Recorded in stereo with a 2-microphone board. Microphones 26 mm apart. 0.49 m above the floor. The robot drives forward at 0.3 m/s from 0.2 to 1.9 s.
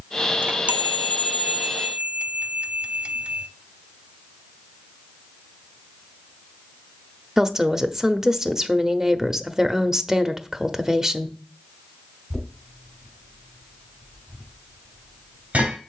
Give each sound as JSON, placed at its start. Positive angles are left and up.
{"t": 0.4, "sound": "a chime", "side_deg": -70, "distance_m": 0.5}
{"t": 7.4, "sound": "a woman speaking", "side_deg": -20, "distance_m": 0.7}
{"t": 12.3, "sound": "knocking", "side_deg": -65, "distance_m": 3.5}